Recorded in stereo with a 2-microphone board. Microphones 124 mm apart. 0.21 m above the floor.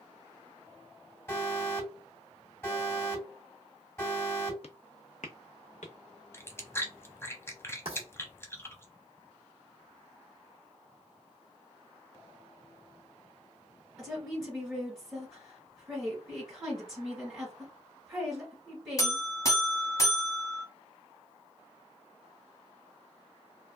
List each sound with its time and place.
1.3 s an alarm: 20° left (ahead or behind), 2 m
4.6 s footsteps: 55° left (ahead or behind), 0.5 m; by 5.9 s 70° left (ahead or behind), 1.3 m
6.3 s chewing: 20° left (ahead or behind), 0.8 m
7.8 s writing: 50° right (ahead or behind), 1.8 m
14.0 s a woman speaking: 20° right (ahead or behind), 1.9 m
19.0 s a buzzer: 25° left (ahead or behind), 1.1 m